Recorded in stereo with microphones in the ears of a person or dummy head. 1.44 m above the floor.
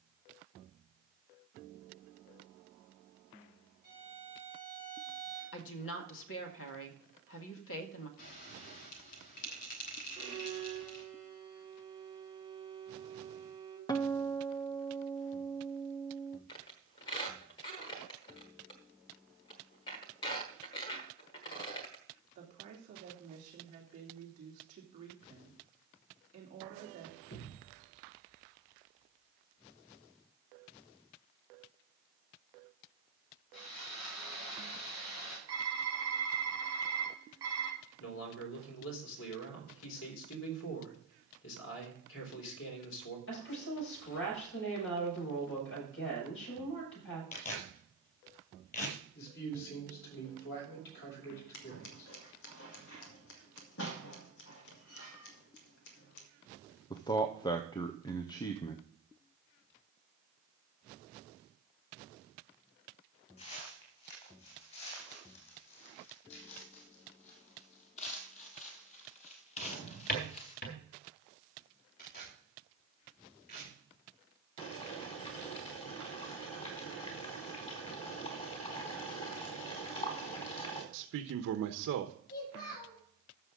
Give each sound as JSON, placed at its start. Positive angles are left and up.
{"t": 3.8, "sound": "a violin", "side_deg": 40, "distance_m": 2.0}
{"t": 5.5, "sound": "a woman speaking", "side_deg": 70, "distance_m": 2.0}
{"t": 8.2, "sound": "a bell", "side_deg": 45, "distance_m": 1.3}
{"t": 10.2, "sound": "a violin", "side_deg": -25, "distance_m": 5.0}
{"t": 13.9, "sound": "a guitar", "side_deg": 20, "distance_m": 0.6}
{"t": 16.5, "sound": "a squeak", "side_deg": 20, "distance_m": 1.2}
{"t": 22.4, "sound": "a woman speaking", "side_deg": -40, "distance_m": 3.0}
{"t": 27.3, "sound": "a thud", "side_deg": 80, "distance_m": 7.0}
{"t": 33.5, "sound": "sawing", "side_deg": 70, "distance_m": 7.0}
{"t": 35.5, "sound": "typing on a keyboard", "side_deg": -20, "distance_m": 3.5}
{"t": 38.0, "sound": "a man speaking", "side_deg": 70, "distance_m": 3.5}
{"t": 43.3, "sound": "a woman speaking", "side_deg": 65, "distance_m": 7.0}
{"t": 47.3, "sound": "tearing paper", "side_deg": 40, "distance_m": 5.0}
{"t": 49.1, "sound": "a man speaking", "side_deg": 55, "distance_m": 8.0}
{"t": 51.5, "sound": "scissors", "side_deg": 65, "distance_m": 1.9}
{"t": 56.9, "sound": "a man speaking", "side_deg": 20, "distance_m": 0.7}
{"t": 63.4, "sound": "footsteps", "side_deg": 35, "distance_m": 5.5}
{"t": 69.6, "sound": "a drawer", "side_deg": 50, "distance_m": 3.0}
{"t": 72.0, "sound": "tearing paper", "side_deg": 50, "distance_m": 5.0}
{"t": 74.6, "sound": "boiling", "side_deg": 30, "distance_m": 3.5}
{"t": 80.9, "sound": "a man speaking", "side_deg": -75, "distance_m": 1.2}
{"t": 82.3, "sound": "a child speaking", "side_deg": 45, "distance_m": 7.0}